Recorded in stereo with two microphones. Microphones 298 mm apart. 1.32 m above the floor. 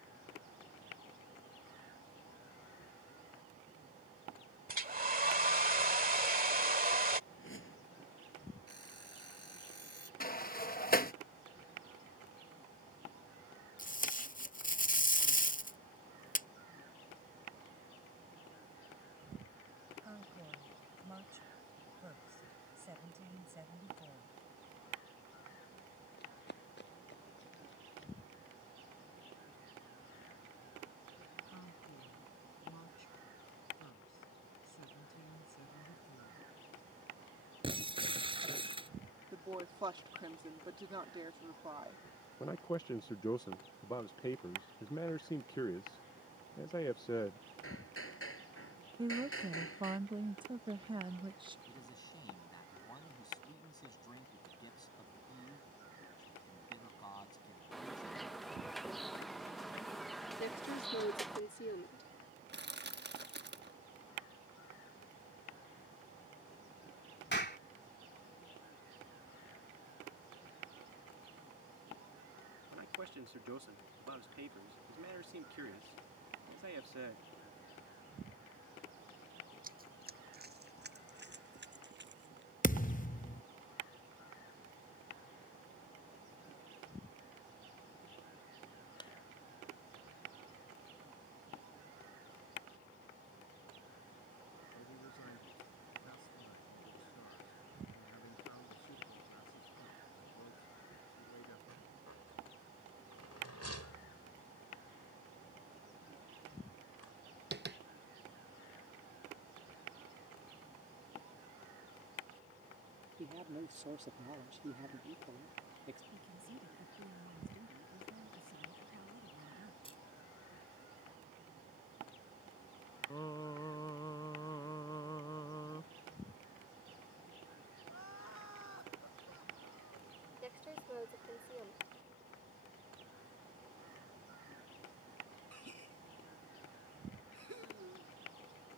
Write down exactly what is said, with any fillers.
seventeen seventy-four. Concord, March first, seventeen seventy-four. The boy flushed crimson, but did not dare to reply. When I questioned Sir Joseph about his papers, his manner seemed curious. As I have said, he looked at her fondly and took her hand, which... It is a shame that one who sweetens his drink with the gifts of Eve, and bitter gods give Dexter's modes of concealment. When I questioned Sir Joseph about his papers, his manner seemed curious. As I have said, he had no source of knowledge he had an equal. He conceded that doing one's duty was not the same as how little one knew. Dexter's modes of concealment.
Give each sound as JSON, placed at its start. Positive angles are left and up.
{"t": 4.7, "sound": "a hair dryer", "side_deg": -30}
{"t": 7.3, "sound": "a whoosh", "side_deg": 45}
{"t": 8.7, "sound": "an alarm clock", "side_deg": 55}
{"t": 10.2, "sound": "a sliding door", "side_deg": 30}
{"t": 13.8, "sound": "tape being pulled", "side_deg": 30}
{"t": 20.0, "sound": "a woman speaking", "side_deg": -10}
{"t": 26.2, "sound": "running footsteps", "side_deg": 35}
{"t": 31.5, "sound": "a woman speaking", "side_deg": 60}
{"t": 37.6, "sound": "breaking glass", "side_deg": -15}
{"t": 39.3, "sound": "a woman speaking", "side_deg": -15}
{"t": 42.4, "sound": "a man speaking", "side_deg": 15}
{"t": 47.6, "sound": "hammering", "side_deg": 45}
{"t": 49.0, "sound": "a woman speaking", "side_deg": -15}
{"t": 51.7, "sound": "a man speaking", "side_deg": 15}
{"t": 57.7, "sound": "a bird", "side_deg": 0}
{"t": 60.4, "sound": "a woman speaking", "side_deg": 40}
{"t": 62.5, "sound": "crushing", "side_deg": -35}
{"t": 67.3, "sound": "a clap", "side_deg": 35}
{"t": 72.7, "sound": "a man speaking", "side_deg": -65}
{"t": 79.6, "sound": "running footsteps", "side_deg": -30}
{"t": 82.6, "sound": "a thud", "side_deg": 25}
{"t": 89.0, "sound": "a clap", "side_deg": 15}
{"t": 94.7, "sound": "a man speaking", "side_deg": 70}
{"t": 101.7, "sound": "a rattle", "side_deg": 55}
{"t": 107.5, "sound": "tapping", "side_deg": -35}
{"t": 113.2, "sound": "a man speaking", "side_deg": -25}
{"t": 116.1, "sound": "a woman speaking", "side_deg": -40}
{"t": 119.8, "sound": "a camera shutter", "side_deg": 20}
{"t": 123.1, "sound": "singing", "side_deg": 15}
{"t": 127.9, "sound": "crying", "side_deg": 65}
{"t": 130.4, "sound": "a woman speaking", "side_deg": -5}
{"t": 135.5, "sound": "a gasp", "side_deg": -55}